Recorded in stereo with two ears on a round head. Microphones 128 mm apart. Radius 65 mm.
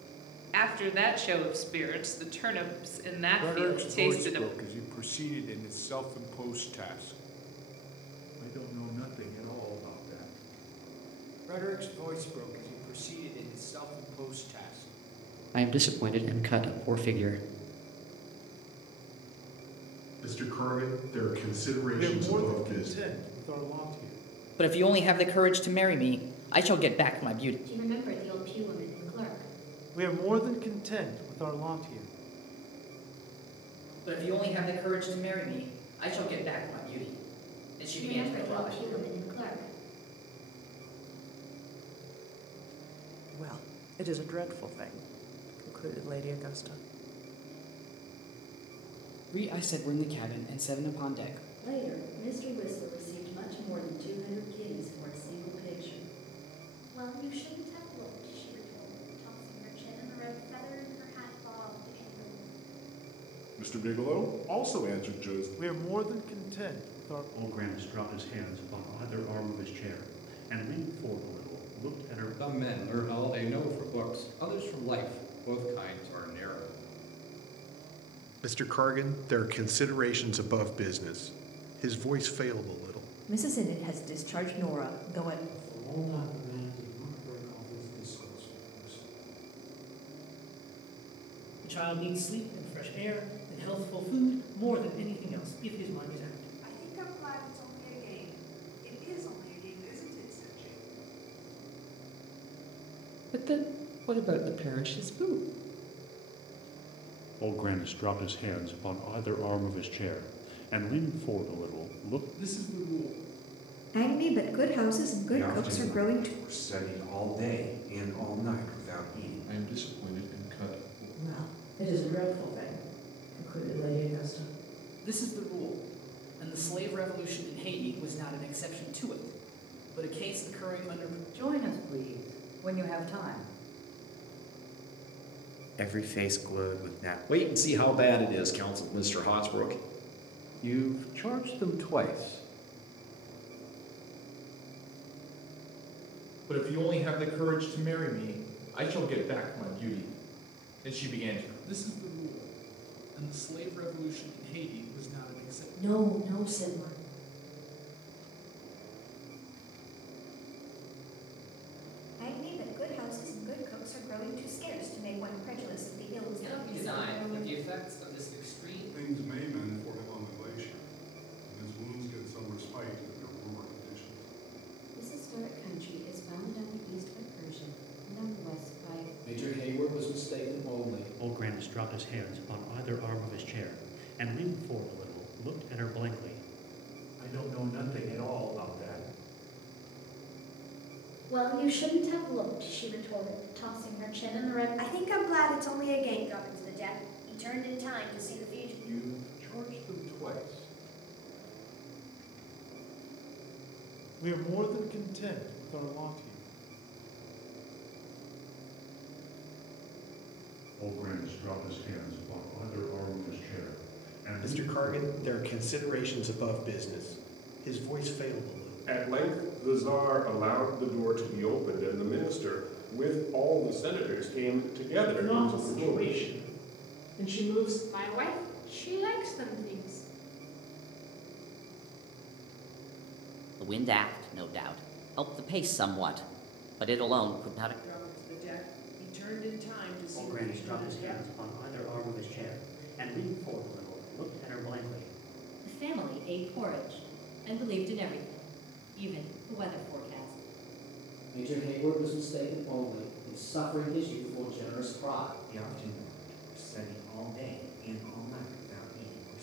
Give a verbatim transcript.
After that show of spirits, the turnips in that Frederick's field tasted of... as he proceeded in his self-imposed task. I don't know nothing at all about that. Frederick's voice broke as he proceeded in his self-imposed task. I am disappointed and cut a poor figure. Mister Corrigan, there are considerations above this. But if you only have the courage to marry me, I shall get back my beauty. Do you remember the old pew woman and clerk? We are more than content with our lot here. But if you only have the courage to marry me, I shall get back my beauty. And she began to cry. Pew woman and clerk. Well, it is a dreadful thing, concluded Lady Augusta. We, I said, were in the cabin, and seven upon deck. Later, Mister Whistler received much more than two hundred guineas for a single picture. Well, you shouldn't have looked, she retorted, tossing her chin and the red feather in her hat bobbed angrily. Mister Bigelow also answered Joe's. We are more than content with our... Old Grannis dropped his hands upon either arm of his chair, and leaning forward a little, looked at her. Some men learn all they know for books, others from life. Both kinds are narrow. Mister Corrigan, there are considerations above business. His voice failed a little. Missus Innet has discharged Nora, though it... For all that, the man did not break off his discourse. The child needs sleep and fresh air and healthful food more than anything else, if his mind is active. I think I'm glad it's only a game. It is only a game, isn't it, said Jane? But then, what about the parish's food? Old Grannis dropped his hands upon either arm of his chair, and leaning forward a little, looked. This is the rule. Agony, but good houses and good cooks are growing too. We're studying all day and all night without eating. I am disappointed and cut. Well, it is a dreadful thing, concluded Lady Augusta. This is the rule, and the slave revolution in Haiti was not an exception to it, but a case occurring under... Join us, please, when you have time. Every face glowed with that. Wait and see how bad it is, counseled Mister Hotsbrook. You've charged them twice. But if you only have the courage to marry me, I shall get back my beauty. And she began to. This is the rule. And the slave revolution in Haiti was not an exception. No, no, said Martin. Agony, but good houses and good cooks are growing too scarce to make one credulous of the ills. Cannot be denied that the effects of this extreme things may mend for him on the glacier, and his wounds get some respite in their warmer conditions. This historic country is bounded on the east by Persia and on the west by... Major Hayward was mistaken only. Old Grannis dropped his hands upon either arm of his chair, and leaning forward a little, looked at her blankly. I don't know nothing at all about that. Well, you shouldn't have looked, she retorted, tossing her chin in the red. I think I'm glad it's only a game. Dropping to the deck, he turned in time to see the fugitive. You charged them twice. We are more than content with our lot here. Old Grannis dropped his hands upon either arm of his chair. And Mister Corrigan, there are considerations above business. His voice failed a little. At length, the Tsar allowed the door to be opened, and the minister, with all the senators, came together into the situation. And she moves. My wife, she likes them things. The wind aft, no doubt, helped the pace somewhat, but it alone could not have dropped to the deck. He turned in time to see. Old Grannis dropped his hands upon either arm of his chair, and leaning forward a little, looked at her blankly. The family ate porridge and believed in everything. Even the weather forecast. Major Hayward was mistaken only in suffering his youthful generous pride. The afternoon, we're studying all day and all night without eating.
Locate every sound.
0.5 s a woman speaking: 55° right (ahead or behind), 1.2 m
3.4 s a man speaking: 15° left (ahead or behind), 0.8 m
8.4 s a man speaking: 85° left, 1.0 m
11.5 s a man speaking: 20° right (ahead or behind), 1.8 m
15.5 s a man speaking: 50° right (ahead or behind), 0.8 m
20.2 s a man speaking: 80° left, 3.5 m
21.9 s a man speaking: 55° right (ahead or behind), 1.3 m
24.6 s a man speaking: 45° left (ahead or behind), 0.5 m
27.6 s a woman speaking: 80° right, 2 m
29.9 s a man speaking: 10° right (ahead or behind), 0.8 m
34.1 s a man speaking: 50° left (ahead or behind), 4 m
37.9 s a woman speaking: 80° left, 3.5 m
43.3 s a woman speaking: 15° right (ahead or behind), 0.6 m
49.3 s a man speaking: 30° left (ahead or behind), 0.8 m
51.6 s a woman speaking: 80° left, 2.5 m
56.9 s a woman speaking: 80° left, 3.5 m
63.6 s a man speaking: 10° left (ahead or behind), 1.6 m
65.6 s a man speaking: 10° left (ahead or behind), 0.7 m
67.3 s a man speaking: 80° right, 1.0 m
72.4 s a man speaking: 65° left (ahead or behind), 1.5 m
78.4 s a man speaking: 75° right (ahead or behind), 0.5 m
83.3 s a woman speaking: 20° left (ahead or behind), 1.0 m
85.5 s a man speaking: 70° left (ahead or behind), 2.5 m
91.6 s a man speaking: 55° left (ahead or behind), 1.9 m
96.6 s a woman speaking: 20° left (ahead or behind), 4 m
103.3 s a woman speaking: 40° right (ahead or behind), 1.1 m
107.4 s a man speaking: 35° left (ahead or behind), 0.5 m
112.4 s a man speaking: 55° left (ahead or behind), 1.7 m
113.9 s a woman speaking: 65° left (ahead or behind), 0.7 m
115.3 s a man speaking: 25° left (ahead or behind), 4 m
119.5 s a man speaking: 75° right (ahead or behind), 2.5 m
121.2 s a woman speaking: 30° left (ahead or behind), 3.5 m
125.0 s a man speaking: 15° left (ahead or behind), 2.0 m
131.3 s a man speaking: 15° right (ahead or behind), 2.5 m
135.8 s a man speaking: 65° left (ahead or behind), 0.6 m
137.3 s a man speaking: 65° left (ahead or behind), 1.0 m
140.6 s a man speaking: 15° left (ahead or behind), 0.9 m
146.5 s a man speaking: 5° left (ahead or behind), 1.5 m
151.6 s a man speaking: 90° right, 2 m
155.8 s a woman speaking: 50° left (ahead or behind), 4.5 m
162.2 s a woman speaking: 50° left (ahead or behind), 3 m
166.4 s a man speaking: 40° left (ahead or behind), 3 m
168.9 s a man speaking: 15° right (ahead or behind), 4 m
175.0 s a woman speaking: 20° left (ahead or behind), 2 m
179.2 s a man speaking: 40° left (ahead or behind), 2.5 m
181.2 s a man speaking: 50° right (ahead or behind), 1.1 m
187.2 s a man speaking: 10° left (ahead or behind), 4.5 m
191.3 s a woman speaking: 70° left (ahead or behind), 3.5 m
194.8 s a woman speaking: 75° left (ahead or behind), 1.7 m
196.3 s a woman speaking: 10° right (ahead or behind), 4 m
198.8 s a man speaking: 5° left (ahead or behind), 3.5 m
204.2 s a man speaking: 45° left (ahead or behind), 0.8 m
210.8 s a man speaking: 80° left, 4 m
214.4 s a man speaking: 50° left (ahead or behind), 1.3 m
218.9 s a man speaking: 25° right (ahead or behind), 3 m
225.1 s a woman speaking: 45° left (ahead or behind), 1.9 m
227.9 s a woman speaking: 65° left (ahead or behind), 2 m
233.6 s a man speaking: 35° right (ahead or behind), 0.6 m
237.8 s a woman speaking: 50° left (ahead or behind), 1.3 m
240.1 s a man speaking: 20° left (ahead or behind), 2.5 m
245.7 s a man speaking: 45° right (ahead or behind), 2.5 m
251.3 s a man speaking: 50° left (ahead or behind), 1.8 m
255.5 s a man speaking: 20° left (ahead or behind), 1.9 m